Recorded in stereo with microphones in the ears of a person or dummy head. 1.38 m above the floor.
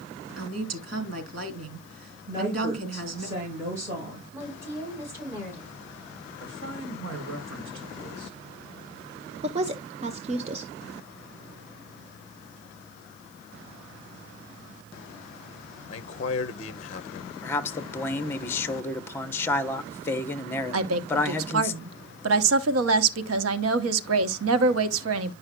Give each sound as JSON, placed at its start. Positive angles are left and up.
{"t": 0.4, "sound": "a woman speaking", "side_deg": -85, "distance_m": 2.5}
{"t": 2.3, "sound": "a woman speaking", "side_deg": -20, "distance_m": 6.5}
{"t": 4.3, "sound": "a woman speaking", "side_deg": -10, "distance_m": 8.0}
{"t": 6.4, "sound": "a man speaking", "side_deg": -70, "distance_m": 4.0}
{"t": 9.4, "sound": "a woman speaking", "side_deg": -35, "distance_m": 0.8}
{"t": 15.9, "sound": "a man speaking", "side_deg": 40, "distance_m": 0.6}
{"t": 17.4, "sound": "a man speaking", "side_deg": 15, "distance_m": 0.9}
{"t": 20.7, "sound": "a woman speaking", "side_deg": -90, "distance_m": 0.9}